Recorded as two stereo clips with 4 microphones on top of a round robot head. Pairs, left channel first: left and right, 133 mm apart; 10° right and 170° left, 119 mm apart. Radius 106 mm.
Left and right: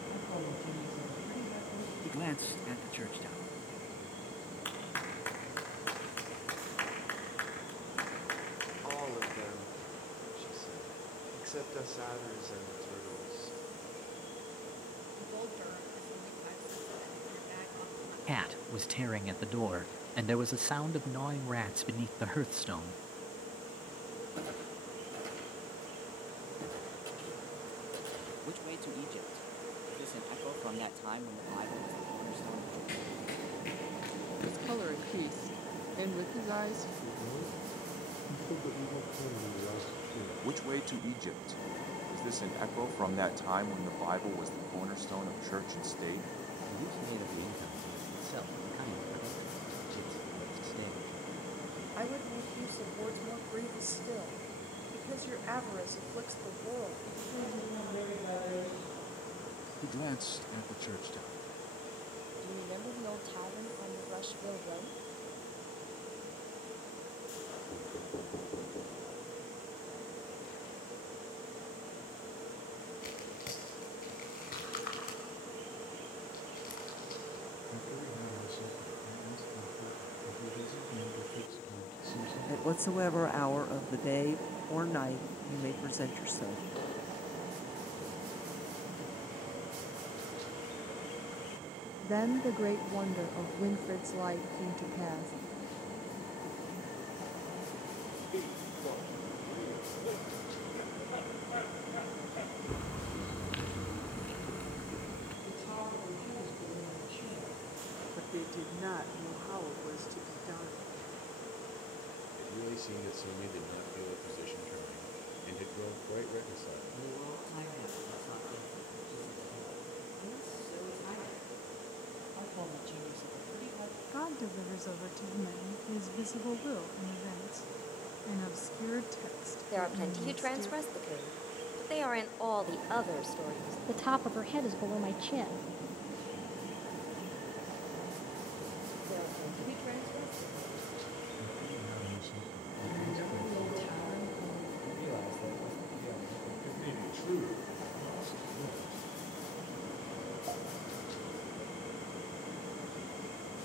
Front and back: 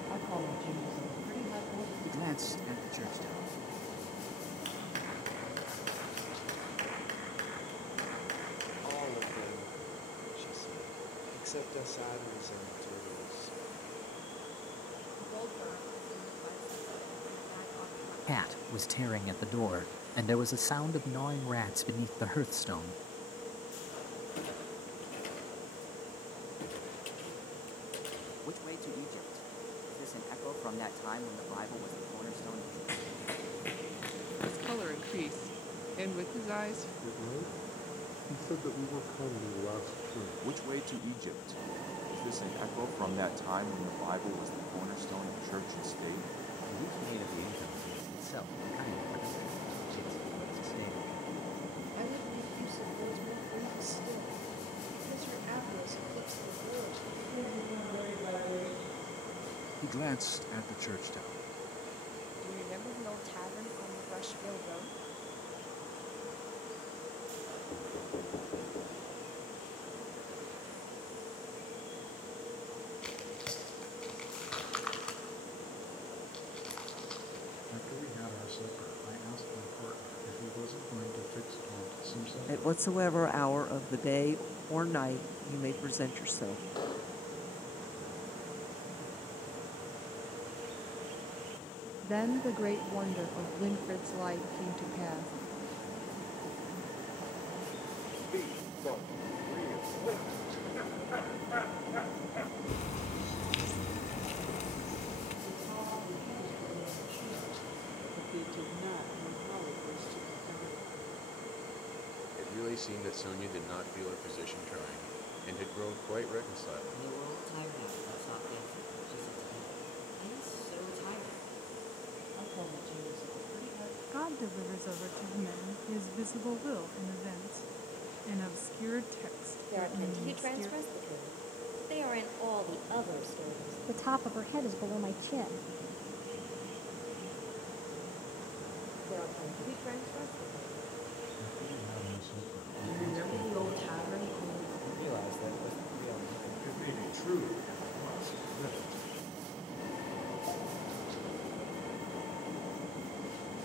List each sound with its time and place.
0.1 s a woman speaking: 90° left, 4 m
2.0 s a man speaking: 155° left, 0.9 m
4.7 s a clap: 165° left, 8 m
8.8 s a man speaking: 10° right, 2.5 m
15.2 s a woman speaking: 70° right, 3 m
18.3 s a man speaking: 15° right, 0.6 m
24.4 s a clunk: 20° right, 5.5 m
28.4 s a man speaking: 60° right, 0.9 m
32.9 s running footsteps: 60° left, 4 m; by 35.3 s 70° left, 7 m
34.5 s a woman speaking: 105° right, 0.8 m
37.0 s a man speaking: 50° left, 2.0 m
40.4 s a man speaking: 140° right, 1.0 m
46.7 s a man speaking: 55° right, 1.0 m
52.0 s a woman speaking: 160° right, 3 m
57.0 s a woman speaking: 125° left, 8.5 m
59.8 s a man speaking: 45° left, 0.8 m
62.4 s a woman speaking: 105° right, 0.7 m
67.7 s knocking: 30° left, 1.8 m
73.0 s tearing paper: 75° left, 7 m
77.7 s a man speaking: 75° left, 9 m
82.5 s a woman speaking: 40° left, 0.6 m
86.8 s an explosion: 40° left, 1.9 m
92.0 s a woman speaking: 115° right, 0.6 m
98.0 s a man speaking: 60° left, 2 m
102.7 s a bird: 10° left, 0.9 m
105.5 s a woman speaking: 140° left, 8 m
108.2 s a woman speaking: 155° right, 2.5 m
112.4 s a man speaking: 75° left, 1.7 m
116.9 s a man speaking: 30° left, 5.5 m
122.4 s a woman speaking: 135° right, 4.5 m
124.1 s a woman speaking: 120° left, 0.8 m
129.7 s a woman speaking: 175° left, 1.7 m
133.9 s a woman speaking: 160° right, 0.6 m
139.1 s a woman speaking: 105° right, 1.9 m
141.4 s a man speaking: 70° right, 3.5 m
142.8 s a woman speaking: 95° left, 7.5 m
144.8 s a man speaking: 35° left, 3 m
146.6 s a man speaking: 55° left, 7.5 m
150.5 s a pop: 20° right, 4.5 m